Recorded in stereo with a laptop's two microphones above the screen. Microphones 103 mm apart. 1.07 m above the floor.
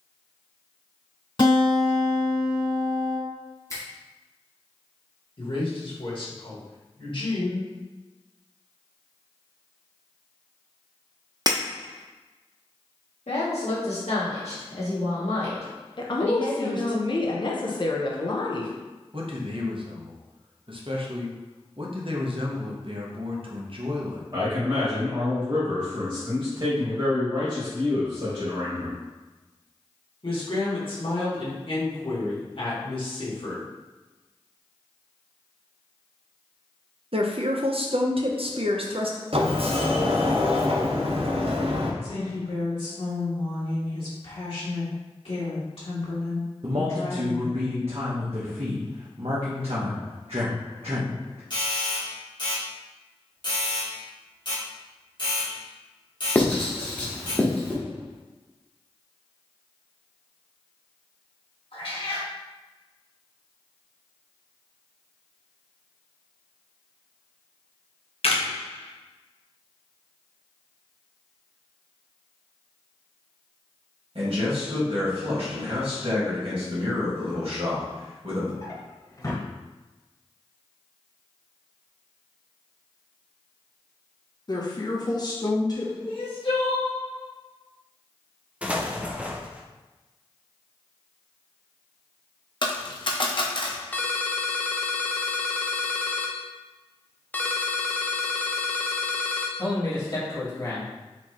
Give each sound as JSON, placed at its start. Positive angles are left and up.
{"t": 1.4, "sound": "a guitar", "side_deg": 50, "distance_m": 1.9}
{"t": 3.7, "sound": "a finger snap", "side_deg": 30, "distance_m": 0.9}
{"t": 5.4, "sound": "a man speaking", "side_deg": 55, "distance_m": 1.8}
{"t": 11.5, "sound": "breaking glass", "side_deg": -40, "distance_m": 0.6}
{"t": 13.3, "sound": "a woman speaking", "side_deg": 85, "distance_m": 1.5}
{"t": 16.0, "sound": "a woman speaking", "side_deg": 50, "distance_m": 0.6}
{"t": 19.1, "sound": "a man speaking", "side_deg": -55, "distance_m": 0.8}
{"t": 24.3, "sound": "a man speaking", "side_deg": -45, "distance_m": 1.3}
{"t": 30.2, "sound": "a man speaking", "side_deg": 55, "distance_m": 1.7}
{"t": 37.1, "sound": "a woman speaking", "side_deg": -60, "distance_m": 0.5}
{"t": 39.3, "sound": "a sliding door", "side_deg": -65, "distance_m": 0.7}
{"t": 42.0, "sound": "a woman speaking", "side_deg": 60, "distance_m": 1.5}
{"t": 46.6, "sound": "a man speaking", "side_deg": -65, "distance_m": 0.7}
{"t": 51.5, "sound": "a doorbell", "side_deg": 45, "distance_m": 1.8}
{"t": 56.4, "sound": "writing", "side_deg": 10, "distance_m": 0.9}
{"t": 61.7, "sound": "a cat meowing", "side_deg": 60, "distance_m": 2.0}
{"t": 68.2, "sound": "a camera shutter", "side_deg": 70, "distance_m": 0.7}
{"t": 74.2, "sound": "a man speaking", "side_deg": -65, "distance_m": 1.8}
{"t": 78.6, "sound": "a drawer", "side_deg": 35, "distance_m": 1.1}
{"t": 84.5, "sound": "a woman speaking", "side_deg": 40, "distance_m": 0.6}
{"t": 86.0, "sound": "crying", "side_deg": 55, "distance_m": 1.0}
{"t": 88.6, "sound": "an explosion", "side_deg": -10, "distance_m": 0.6}
{"t": 92.6, "sound": "a dropped coin", "side_deg": 50, "distance_m": 0.6}
{"t": 93.9, "sound": "a ringtone", "side_deg": 15, "distance_m": 0.5}
{"t": 99.6, "sound": "a man speaking", "side_deg": 40, "distance_m": 1.5}